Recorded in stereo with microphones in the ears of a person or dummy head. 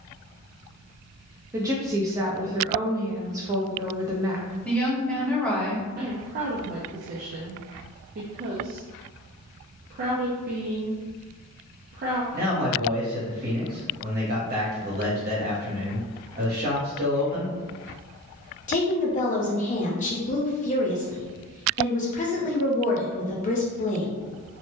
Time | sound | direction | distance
1.5 | a woman speaking | 20° right (ahead or behind) | 0.6 m
4.7 | a woman speaking | 5° left (ahead or behind) | 0.8 m
6.0 | a woman speaking | 50° right (ahead or behind) | 0.5 m
12.3 | a man speaking | 50° right (ahead or behind) | 1.2 m
18.7 | a woman speaking | 35° left (ahead or behind) | 0.6 m